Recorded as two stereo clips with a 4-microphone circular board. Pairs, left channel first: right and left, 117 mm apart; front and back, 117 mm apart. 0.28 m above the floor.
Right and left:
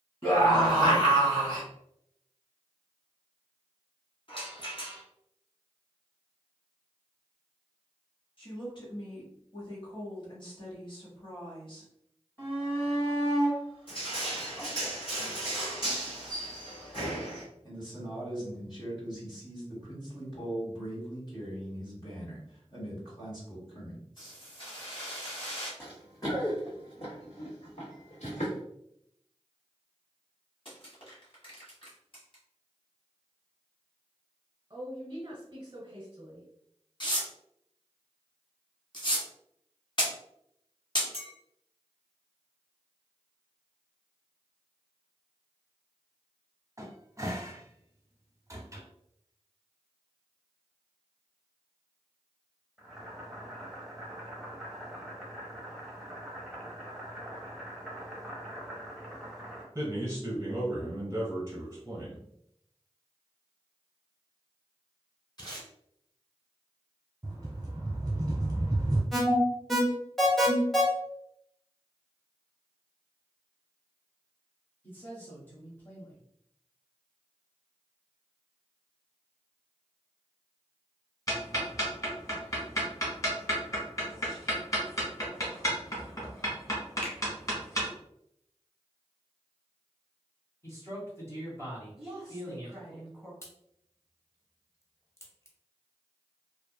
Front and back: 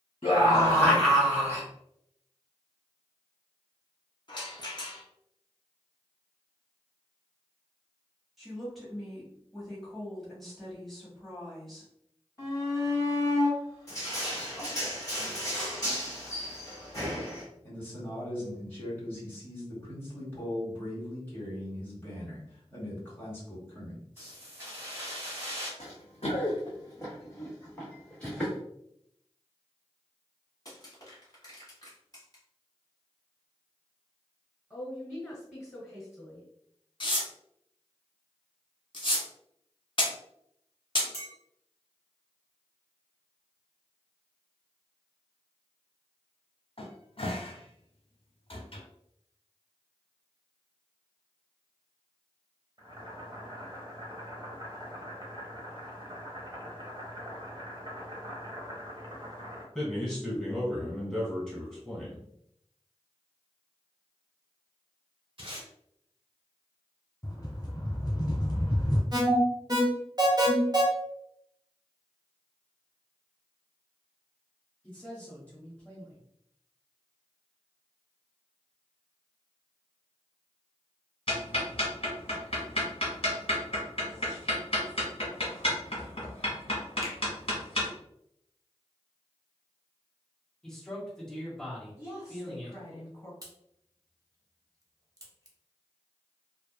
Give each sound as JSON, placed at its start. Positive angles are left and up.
{"t": 0.2, "sound": "a scream", "azimuth_deg": -35, "distance_m": 1.9}
{"t": 4.3, "sound": "a rattle", "azimuth_deg": -50, "distance_m": 0.8}
{"t": 8.4, "sound": "a woman speaking", "azimuth_deg": -90, "distance_m": 1.4}
{"t": 12.4, "sound": "a shout", "azimuth_deg": -40, "distance_m": 1.6}
{"t": 13.9, "sound": "crushing", "azimuth_deg": -60, "distance_m": 1.7}
{"t": 17.6, "sound": "a man speaking", "azimuth_deg": -65, "distance_m": 1.7}
{"t": 24.2, "sound": "keys jangling", "azimuth_deg": -115, "distance_m": 1.5}
{"t": 25.8, "sound": "running footsteps", "azimuth_deg": -15, "distance_m": 1.0}
{"t": 30.6, "sound": "crushing", "azimuth_deg": -55, "distance_m": 1.2}
{"t": 34.7, "sound": "a woman speaking", "azimuth_deg": 85, "distance_m": 1.1}
{"t": 37.0, "sound": "tearing paper", "azimuth_deg": -45, "distance_m": 0.8}
{"t": 41.1, "sound": "a clink", "azimuth_deg": -120, "distance_m": 1.2}
{"t": 46.8, "sound": "a cupboard door", "azimuth_deg": 30, "distance_m": 0.5}
{"t": 52.8, "sound": "boiling", "azimuth_deg": 175, "distance_m": 0.8}
{"t": 59.8, "sound": "a man speaking", "azimuth_deg": 80, "distance_m": 1.4}
{"t": 65.4, "sound": "tape being pulled", "azimuth_deg": -140, "distance_m": 1.4}
{"t": 67.2, "sound": "a rattle", "azimuth_deg": 45, "distance_m": 0.9}
{"t": 69.1, "sound": "an alarm", "azimuth_deg": 180, "distance_m": 0.7}
{"t": 74.8, "sound": "a man speaking", "azimuth_deg": -55, "distance_m": 1.0}
{"t": 81.3, "sound": "ticking", "azimuth_deg": -30, "distance_m": 1.0}
{"t": 87.0, "sound": "a finger snap", "azimuth_deg": -15, "distance_m": 0.8}
{"t": 90.6, "sound": "a man speaking", "azimuth_deg": -80, "distance_m": 1.3}
{"t": 92.0, "sound": "a woman speaking", "azimuth_deg": 5, "distance_m": 1.4}
{"t": 93.4, "sound": "a crack", "azimuth_deg": -140, "distance_m": 0.6}